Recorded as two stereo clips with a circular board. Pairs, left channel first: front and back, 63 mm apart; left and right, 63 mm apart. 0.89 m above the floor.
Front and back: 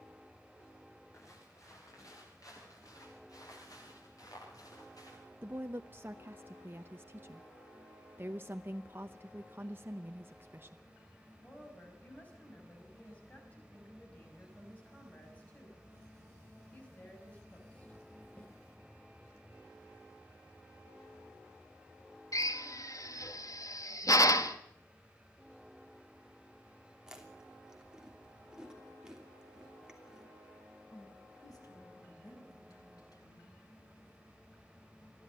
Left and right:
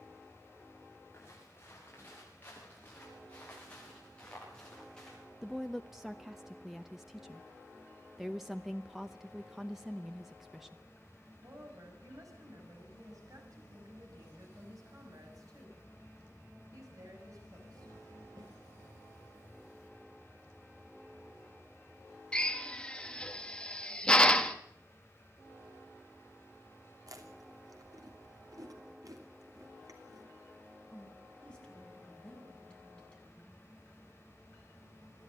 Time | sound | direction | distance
1.1 | footsteps | 35° left | 10 m
5.4 | a woman speaking | 170° right | 0.8 m
11.4 | a woman speaking | 65° right | 6 m
18.4 | a snare drum | 70° right | 5 m
22.3 | a drill | 15° left | 1.4 m
27.1 | chewing | 100° right | 3 m
30.9 | a woman speaking | 15° left | 6.5 m